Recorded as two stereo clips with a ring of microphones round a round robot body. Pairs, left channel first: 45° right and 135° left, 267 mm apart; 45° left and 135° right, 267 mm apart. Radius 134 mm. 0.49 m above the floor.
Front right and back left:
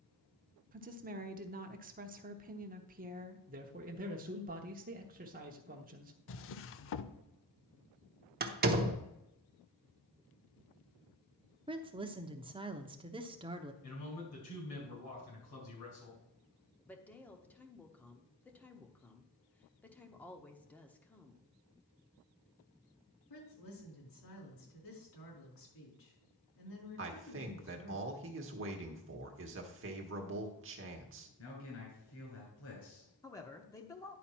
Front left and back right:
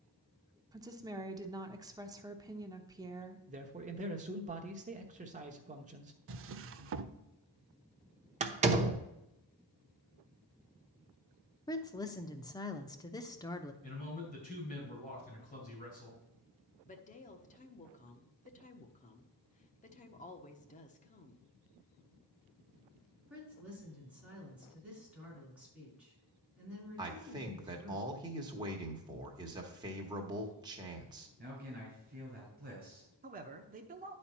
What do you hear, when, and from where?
0.7 s a woman speaking: 160° left, 0.8 m
3.5 s a man speaking: 175° left, 1.0 m
6.3 s a drawer: 90° right, 0.5 m
8.4 s a door slam: 170° left, 0.8 m
11.7 s a woman speaking: 100° left, 0.8 m
13.8 s a man speaking: 25° right, 5 m
16.9 s a woman speaking: 35° left, 1.0 m
23.3 s a woman speaking: 50° right, 4.5 m
27.0 s a man speaking: 155° left, 1.1 m
31.4 s a man speaking: 80° right, 3 m
33.2 s a man speaking: 110° right, 0.7 m